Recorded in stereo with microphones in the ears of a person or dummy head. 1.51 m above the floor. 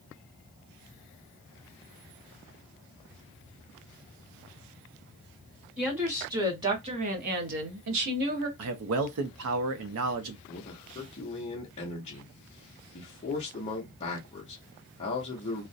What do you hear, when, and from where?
5.8 s a woman speaking: 10° right (ahead or behind), 1.4 m; by 8.5 s 50° right (ahead or behind), 0.9 m
8.6 s a man speaking: 75° right (ahead or behind), 0.6 m
10.5 s a man speaking: 25° left (ahead or behind), 0.8 m